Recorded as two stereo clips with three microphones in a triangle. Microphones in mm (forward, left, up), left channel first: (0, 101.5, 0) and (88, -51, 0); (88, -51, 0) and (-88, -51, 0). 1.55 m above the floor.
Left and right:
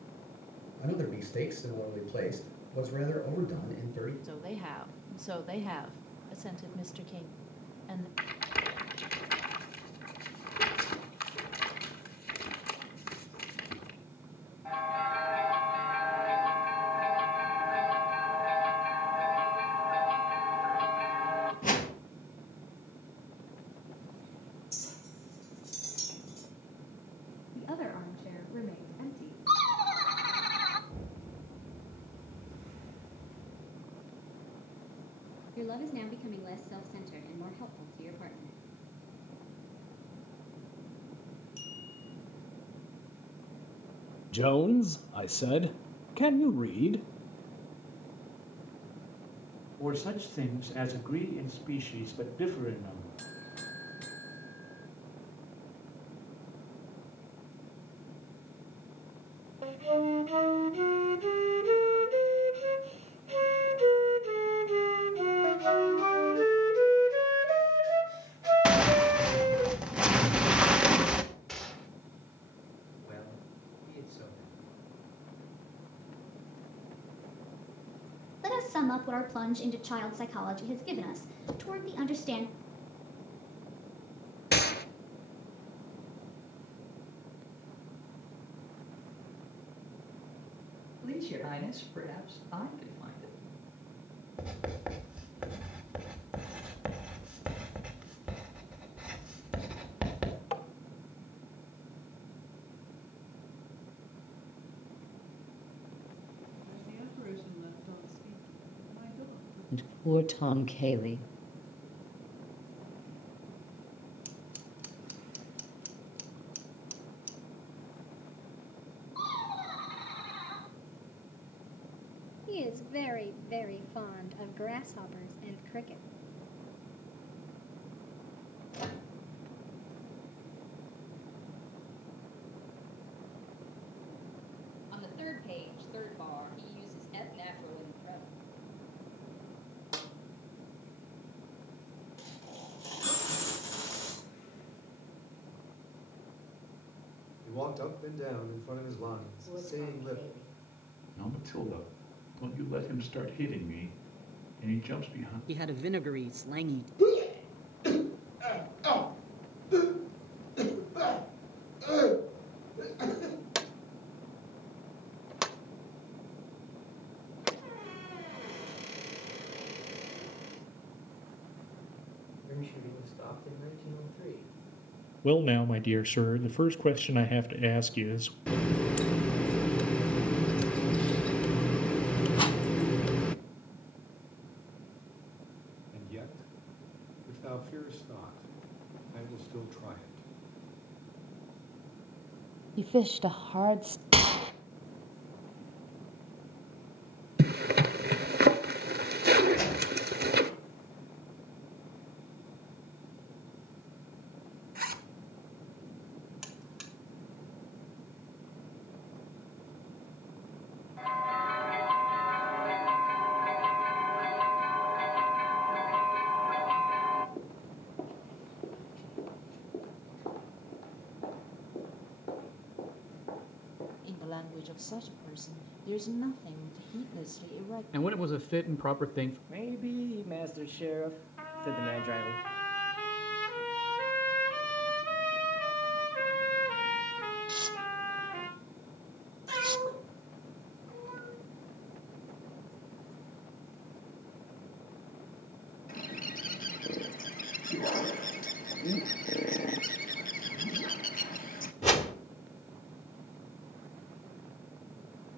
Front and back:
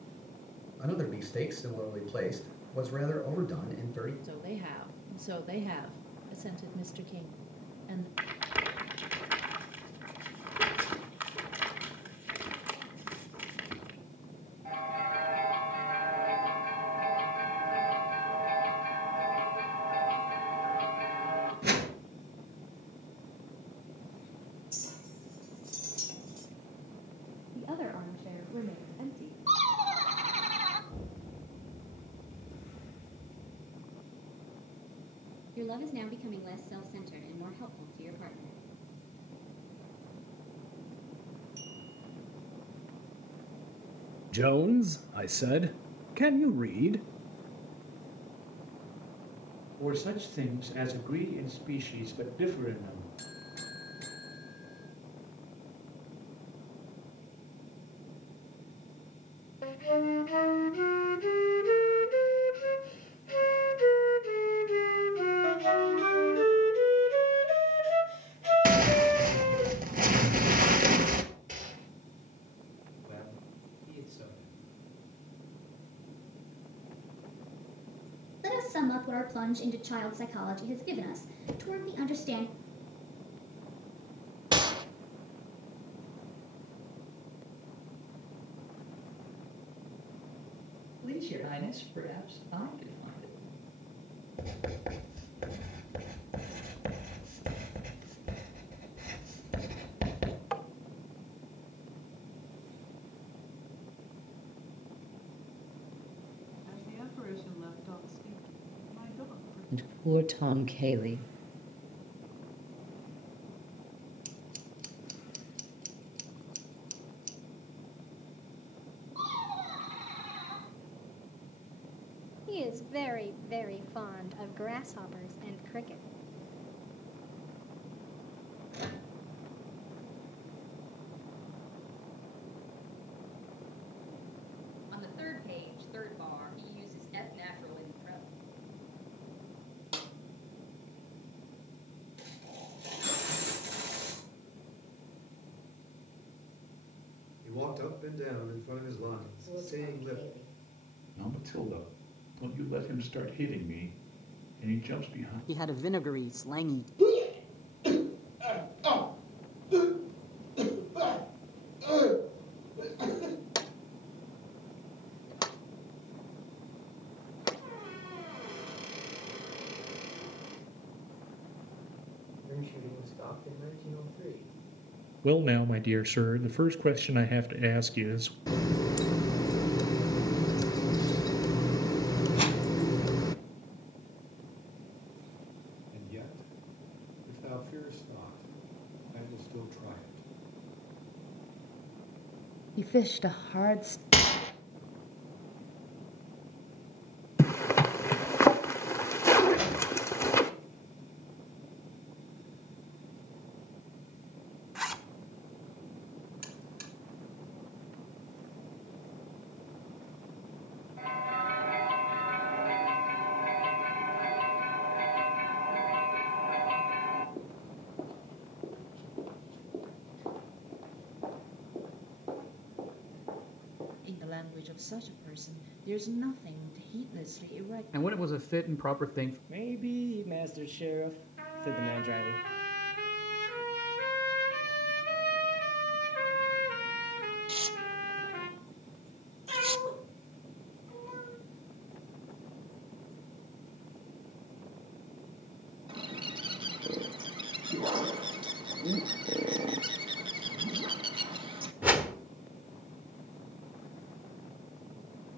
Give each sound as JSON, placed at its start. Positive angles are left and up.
{"t": 0.8, "sound": "a man speaking", "azimuth_deg": 90, "distance_m": 6.0}
{"t": 4.2, "sound": "a woman speaking", "azimuth_deg": -145, "distance_m": 1.7}
{"t": 8.2, "sound": "a rattle", "azimuth_deg": 105, "distance_m": 1.8}
{"t": 14.7, "sound": "a bell", "azimuth_deg": -150, "distance_m": 3.0}
{"t": 21.6, "sound": "a whoosh", "azimuth_deg": 160, "distance_m": 1.9}
{"t": 24.7, "sound": "a clink", "azimuth_deg": 145, "distance_m": 5.5}
{"t": 27.6, "sound": "a woman speaking", "azimuth_deg": 125, "distance_m": 1.8}
{"t": 29.5, "sound": "laughter", "azimuth_deg": 130, "distance_m": 1.0}
{"t": 30.9, "sound": "an explosion", "azimuth_deg": -120, "distance_m": 4.5}
{"t": 35.6, "sound": "a woman speaking", "azimuth_deg": 150, "distance_m": 2.0}
{"t": 41.6, "sound": "a clink", "azimuth_deg": 175, "distance_m": 5.5}
{"t": 44.3, "sound": "a man speaking", "azimuth_deg": 170, "distance_m": 0.5}
{"t": 49.8, "sound": "a man speaking", "azimuth_deg": -165, "distance_m": 3.5}
{"t": 53.2, "sound": "a buzzer", "azimuth_deg": -160, "distance_m": 5.5}
{"t": 59.6, "sound": "a flute", "azimuth_deg": -20, "distance_m": 0.7}
{"t": 65.4, "sound": "a flute", "azimuth_deg": -130, "distance_m": 3.0}
{"t": 68.7, "sound": "tearing paper", "azimuth_deg": -145, "distance_m": 1.1}
{"t": 71.5, "sound": "a gunshot", "azimuth_deg": -155, "distance_m": 1.8}
{"t": 73.0, "sound": "a man speaking", "azimuth_deg": 130, "distance_m": 6.0}
{"t": 78.4, "sound": "a woman speaking", "azimuth_deg": -155, "distance_m": 3.0}
{"t": 81.5, "sound": "a whoosh", "azimuth_deg": 180, "distance_m": 1.3}
{"t": 84.5, "sound": "a gunshot", "azimuth_deg": 120, "distance_m": 0.8}
{"t": 91.0, "sound": "a man speaking", "azimuth_deg": -145, "distance_m": 8.0}
{"t": 94.4, "sound": "writing", "azimuth_deg": -145, "distance_m": 2.5}
{"t": 100.5, "sound": "tapping", "azimuth_deg": 85, "distance_m": 1.2}
{"t": 106.7, "sound": "a woman speaking", "azimuth_deg": -90, "distance_m": 3.5}
{"t": 109.7, "sound": "a woman speaking", "azimuth_deg": 155, "distance_m": 0.8}
{"t": 114.2, "sound": "scissors", "azimuth_deg": -140, "distance_m": 0.9}
{"t": 119.2, "sound": "laughter", "azimuth_deg": 130, "distance_m": 2.0}
{"t": 122.5, "sound": "a woman speaking", "azimuth_deg": 95, "distance_m": 0.8}
{"t": 128.7, "sound": "a microwave", "azimuth_deg": 160, "distance_m": 2.0}
{"t": 134.9, "sound": "a woman speaking", "azimuth_deg": 170, "distance_m": 3.0}
{"t": 139.9, "sound": "a snare drum", "azimuth_deg": -125, "distance_m": 1.8}
{"t": 142.2, "sound": "a dropped coin", "azimuth_deg": -170, "distance_m": 6.0}
{"t": 147.4, "sound": "a man speaking", "azimuth_deg": -170, "distance_m": 5.0}
{"t": 149.2, "sound": "a woman speaking", "azimuth_deg": -140, "distance_m": 6.0}
{"t": 151.2, "sound": "a man speaking", "azimuth_deg": 150, "distance_m": 3.5}
{"t": 155.5, "sound": "a man speaking", "azimuth_deg": -70, "distance_m": 0.5}
{"t": 157.0, "sound": "a shout", "azimuth_deg": 125, "distance_m": 6.0}
{"t": 163.6, "sound": "a drawer", "azimuth_deg": 20, "distance_m": 0.8}
{"t": 167.6, "sound": "a squeak", "azimuth_deg": -120, "distance_m": 6.0}
{"t": 172.5, "sound": "a man speaking", "azimuth_deg": 110, "distance_m": 7.0}
{"t": 175.2, "sound": "a man speaking", "azimuth_deg": 160, "distance_m": 0.9}
{"t": 178.5, "sound": "a running tap", "azimuth_deg": 45, "distance_m": 0.6}
{"t": 182.3, "sound": "a whoosh", "azimuth_deg": 55, "distance_m": 1.0}
{"t": 185.9, "sound": "a man speaking", "azimuth_deg": -145, "distance_m": 4.5}
{"t": 192.8, "sound": "a woman speaking", "azimuth_deg": 0, "distance_m": 0.6}
{"t": 194.1, "sound": "a gunshot", "azimuth_deg": -25, "distance_m": 0.9}
{"t": 197.4, "sound": "a zipper", "azimuth_deg": -75, "distance_m": 0.9}
{"t": 199.5, "sound": "a whoosh", "azimuth_deg": 100, "distance_m": 2.5}
{"t": 204.8, "sound": "a zipper", "azimuth_deg": -90, "distance_m": 1.3}
{"t": 206.4, "sound": "a buzzer", "azimuth_deg": -150, "distance_m": 2.0}
{"t": 211.0, "sound": "a bell", "azimuth_deg": -145, "distance_m": 1.7}
{"t": 217.4, "sound": "footsteps", "azimuth_deg": 150, "distance_m": 1.7}
{"t": 224.0, "sound": "a woman speaking", "azimuth_deg": -175, "distance_m": 1.7}
{"t": 227.9, "sound": "a man speaking", "azimuth_deg": 70, "distance_m": 0.7}
{"t": 229.5, "sound": "a man speaking", "azimuth_deg": -140, "distance_m": 1.4}
{"t": 231.4, "sound": "a trumpet", "azimuth_deg": -160, "distance_m": 3.5}
{"t": 237.5, "sound": "tearing paper", "azimuth_deg": -120, "distance_m": 0.6}
{"t": 239.5, "sound": "a cat meowing", "azimuth_deg": -125, "distance_m": 6.5}
{"t": 245.9, "sound": "a bird", "azimuth_deg": 130, "distance_m": 1.0}
{"t": 251.8, "sound": "a whoosh", "azimuth_deg": 105, "distance_m": 1.5}